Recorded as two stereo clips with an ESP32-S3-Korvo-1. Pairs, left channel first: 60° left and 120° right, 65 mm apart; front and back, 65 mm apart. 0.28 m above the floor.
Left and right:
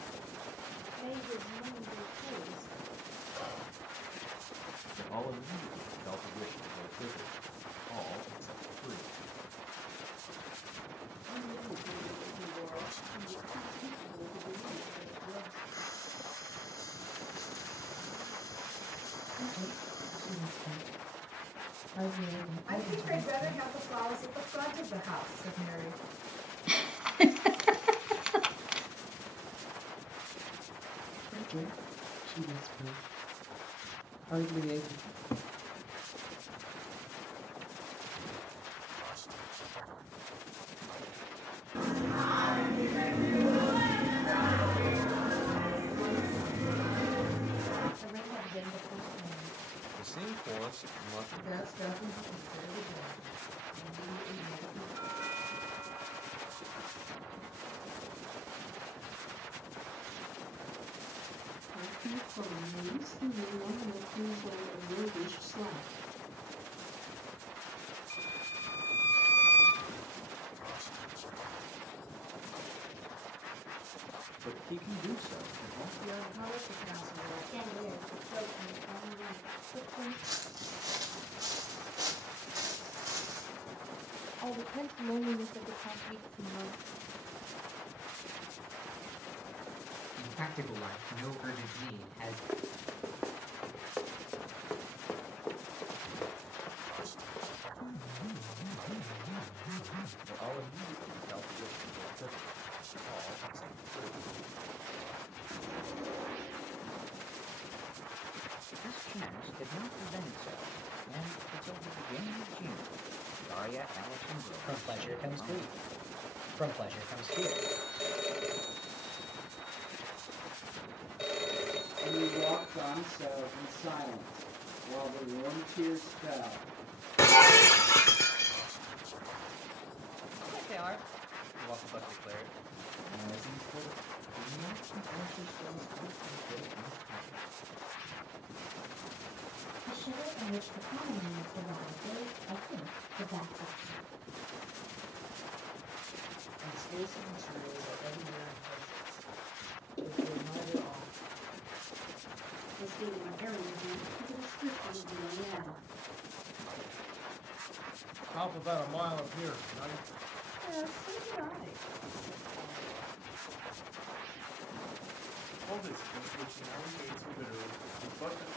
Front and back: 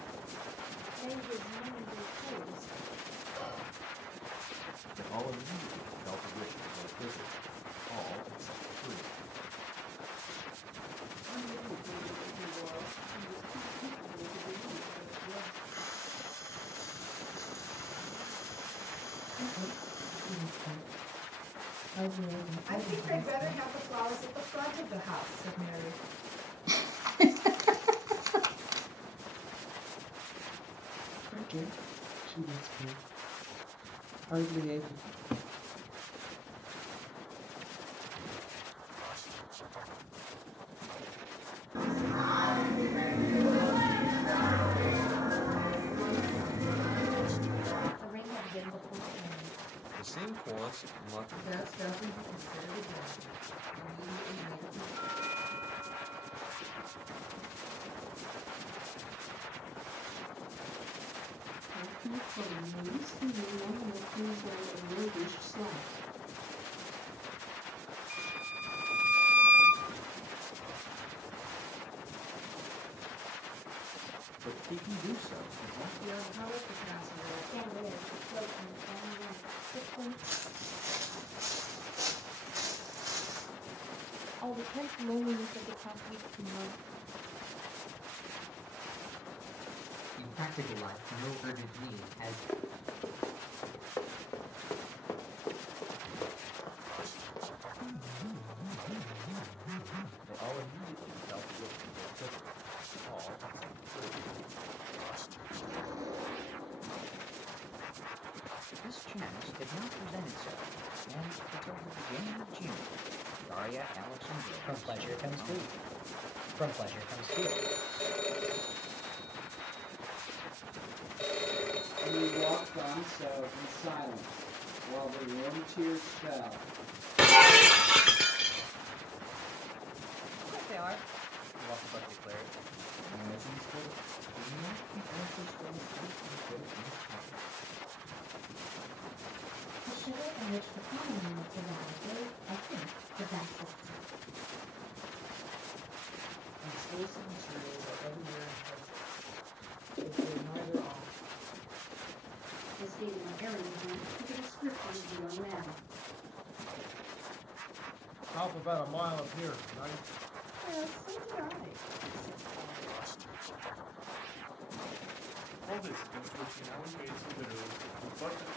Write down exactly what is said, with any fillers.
David Monday Case. All of you shall position for prison. All except three. Uneducated as he was, he was too capable to believe that it was. I think I'd rather have the flowers at the front of the house, said Mary. Okay, she whispered. Hardly able. The same course, much of that stuff is considered a blessing. After a time, Maurice grew long enough to enjoy a roguish slap. But he can do so. It won't be on how at the casserole. Yeah, it is. It's so unfunny, right? But when all the tense loneliness of the past weeks and months. In practical life, no urgent need has... They all immediately felt the wish to go quicker. All except three. This chance did not present itself, and until the beginning of June, Daria, Alex, and Brooke... From pleasure comes greed. From pleasure comes fear. And we walked on so in silence, while the warm tears fell. Not quite there, Wafflebuck declared. As he spoke, he knocked the ashes from his pipe and put it in his pocket. The sugar by which the colony has survived is, I think, the best at sea. The explosive materials are everywhere in places, but they are neither off. I stated my errand to him with a description of the young man. Stop about a mile up here, right? Yes, so did I, he said calmly. All this against which he now inveighs so bitterly was but the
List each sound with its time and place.
1.0 s a woman speaking: 125° right, 6 m
3.3 s whispering: 50° right, 1.1 m
5.0 s a man speaking: 20° left, 1.4 m
11.3 s a woman speaking: 115° right, 3 m
15.7 s breathing: 40° left, 1.1 m
19.4 s a woman speaking: 20° right, 1.5 m
22.7 s a woman speaking: 150° right, 5 m
26.7 s a giggle: 165° left, 0.7 m
31.3 s a woman speaking: 125° left, 1.3 m
35.0 s a cupboard door: 105° left, 0.7 m
41.8 s singing: 155° right, 1.9 m
48.0 s a woman speaking: 50° right, 1.9 m
49.9 s a man speaking: 75° right, 0.9 m
51.4 s a woman speaking: 35° left, 4 m
54.9 s a doorbell: 150° right, 3 m
61.7 s a woman speaking: 145° right, 3 m
68.1 s a violin: 110° left, 0.9 m
74.4 s a man speaking: 140° right, 3.5 m
76.0 s a woman speaking: 135° right, 4 m
77.5 s a woman speaking: 45° right, 2.5 m
80.2 s footsteps: 120° right, 1.9 m; by 83.5 s 145° right, 4 m
84.4 s a woman speaking: 125° left, 1.1 m
90.2 s a man speaking: 15° right, 2 m
92.5 s running footsteps: 55° right, 1.9 m; by 97.5 s 10° left, 3 m
97.8 s a piano: 80° left, 0.5 m
100.3 s a man speaking: 10° right, 1.4 m
105.5 s an explosion: 160° right, 1.6 m
108.8 s a man speaking: 80° left, 0.9 m
114.7 s a man speaking: 160° right, 0.9 m
117.3 s a phone ringing: 50° right, 0.8 m
122.0 s a woman speaking: 155° right, 5.5 m
127.2 s breaking glass: 100° left, 1.0 m
130.4 s a man speaking: 175° left, 1.2 m
133.0 s a man speaking: 125° right, 5 m
139.9 s a woman speaking: 120° right, 4.5 m
146.6 s a man speaking: 115° right, 3.5 m
150.0 s knocking: 30° left, 3 m
152.8 s a woman speaking: 150° right, 3 m
158.3 s a man speaking: 40° right, 1.0 m
160.6 s a woman speaking: 155° left, 1.4 m
165.7 s a man speaking: 35° left, 1.8 m